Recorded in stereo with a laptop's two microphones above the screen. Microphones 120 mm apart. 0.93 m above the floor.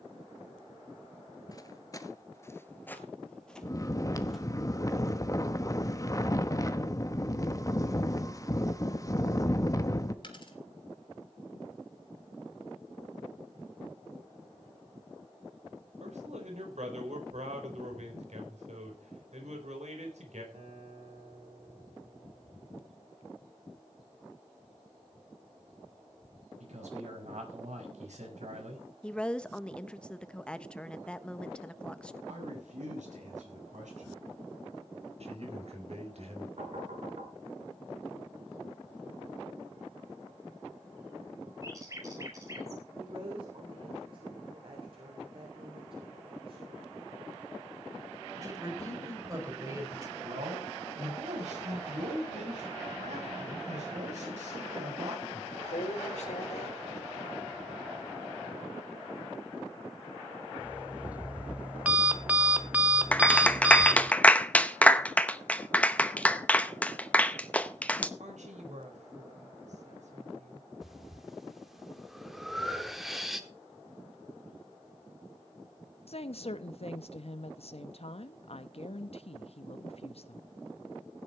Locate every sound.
1.5 s footsteps: 30° left (ahead or behind), 1.1 m; by 4.5 s centre (ahead or behind), 2 m
3.6 s snoring: 30° left (ahead or behind), 1.1 m
10.2 s a dropped coin: 45° left (ahead or behind), 2 m
16.0 s a man speaking: 70° right (ahead or behind), 4.5 m
20.5 s a guitar: 70° right (ahead or behind), 3.5 m
26.6 s a man speaking: 75° right (ahead or behind), 5.5 m
29.0 s a woman speaking: 10° left (ahead or behind), 1.2 m
32.3 s a man speaking: 85° right, 6.5 m
35.2 s a man speaking: 60° right (ahead or behind), 4 m
36.6 s knocking: 90° right, 9 m
41.6 s a bird: 30° right (ahead or behind), 4.5 m
43.0 s a woman speaking: 50° right (ahead or behind), 2.5 m
48.4 s a woman speaking: 35° right (ahead or behind), 4.5 m
50.2 s a man speaking: 75° right (ahead or behind), 7 m
55.3 s a man speaking: 70° left (ahead or behind), 3.5 m
60.6 s an alarm clock: 10° right (ahead or behind), 1.5 m
63.1 s a clap: 10° left (ahead or behind), 0.6 m
68.2 s a woman speaking: 75° right (ahead or behind), 4.5 m
70.8 s breathing: centre (ahead or behind), 1.0 m
76.1 s a woman speaking: 60° left (ahead or behind), 1.0 m